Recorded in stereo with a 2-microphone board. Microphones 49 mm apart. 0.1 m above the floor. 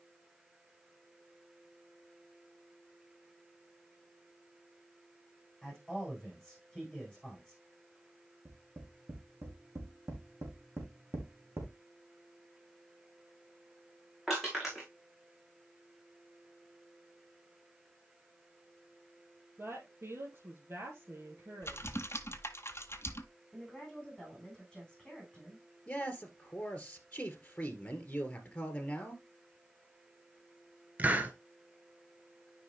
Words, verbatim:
At all events, he is honest. But Felix was vastly encouraged. In the gradual development of Jeff's character... Yes, of course. Chief Friedman, you'll have to call them now.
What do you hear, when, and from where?
5.6 s a man speaking: 10° left (ahead or behind), 8 m
8.4 s tapping: 60° right (ahead or behind), 3.5 m
14.3 s crushing: centre (ahead or behind), 6.5 m
19.6 s a woman speaking: 60° right (ahead or behind), 2.5 m
21.6 s typing on a keyboard: 60° left (ahead or behind), 0.7 m
23.5 s a woman speaking: 15° left (ahead or behind), 8 m
25.9 s a man speaking: 25° left (ahead or behind), 1.8 m
31.0 s a hiss: 35° right (ahead or behind), 1.3 m